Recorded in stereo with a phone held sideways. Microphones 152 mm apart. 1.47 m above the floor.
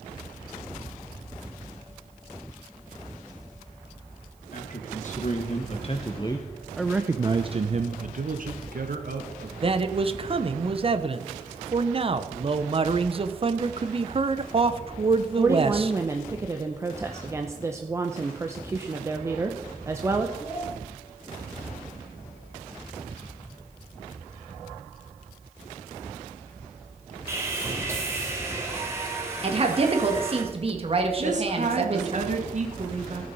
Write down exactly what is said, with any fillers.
After considering him attentively, I recognized in him a diligent getter of... That it was coming was evident, for now low mutterings of thunder could be heard off toward the west. Forty-one women picketed in protest against this wanton persecution of their leader, as well as... And how difficult it seems to be to write of Chopin except was uttered equally by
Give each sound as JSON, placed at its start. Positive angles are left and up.
{"t": 4.5, "sound": "a man speaking", "side_deg": 60, "distance_m": 1.3}
{"t": 9.6, "sound": "a man speaking", "side_deg": -35, "distance_m": 0.8}
{"t": 15.4, "sound": "a woman speaking", "side_deg": -20, "distance_m": 0.7}
{"t": 20.4, "sound": "a child speaking", "side_deg": 35, "distance_m": 5.5}
{"t": 27.3, "sound": "sawing", "side_deg": -15, "distance_m": 2.0}
{"t": 29.4, "sound": "a woman speaking", "side_deg": -40, "distance_m": 1.8}
{"t": 31.2, "sound": "a woman speaking", "side_deg": -50, "distance_m": 1.4}